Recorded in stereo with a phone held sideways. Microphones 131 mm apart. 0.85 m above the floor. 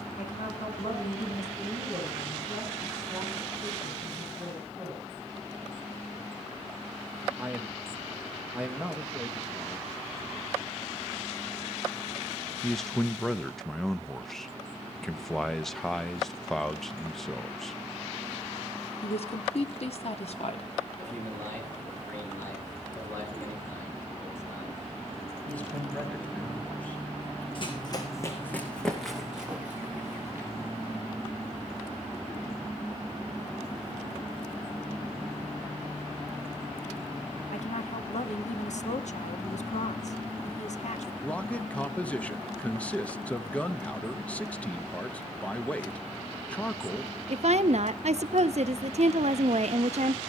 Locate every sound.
0.2 s a woman speaking: 70° left (ahead or behind), 9 m
1.6 s a woman speaking: 20° left (ahead or behind), 6.5 m
7.4 s a man speaking: 10° right (ahead or behind), 1.0 m
12.6 s a man speaking: 5° left (ahead or behind), 0.5 m
19.0 s a woman speaking: 55° left (ahead or behind), 1.3 m
21.0 s a man speaking: 20° left (ahead or behind), 8.5 m
25.4 s a man speaking: 15° left (ahead or behind), 5 m
27.6 s running footsteps: 45° left (ahead or behind), 3 m; by 30.5 s 20° right (ahead or behind), 4.5 m
37.5 s a woman speaking: 70° left (ahead or behind), 1.1 m
41.2 s a man speaking: 10° left (ahead or behind), 0.8 m
47.3 s a woman speaking: 60° right (ahead or behind), 0.6 m